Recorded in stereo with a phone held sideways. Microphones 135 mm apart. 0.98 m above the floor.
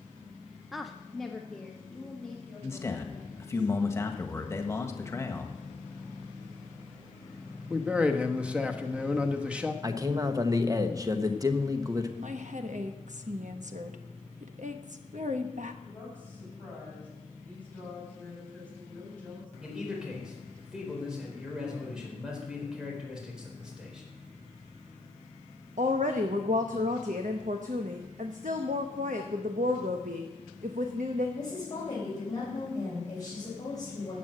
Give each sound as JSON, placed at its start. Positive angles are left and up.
{"t": 0.7, "sound": "a woman speaking", "side_deg": 0, "distance_m": 0.6}
{"t": 2.6, "sound": "a man speaking", "side_deg": 20, "distance_m": 1.5}
{"t": 7.7, "sound": "a man speaking", "side_deg": -10, "distance_m": 1.1}
{"t": 9.8, "sound": "a man speaking", "side_deg": -25, "distance_m": 1.0}
{"t": 12.2, "sound": "a woman speaking", "side_deg": -65, "distance_m": 1.0}
{"t": 15.8, "sound": "a woman speaking", "side_deg": 15, "distance_m": 7.5}
{"t": 19.6, "sound": "a man speaking", "side_deg": -5, "distance_m": 4.0}
{"t": 25.8, "sound": "a woman speaking", "side_deg": -75, "distance_m": 0.8}
{"t": 31.4, "sound": "a woman speaking", "side_deg": 25, "distance_m": 4.5}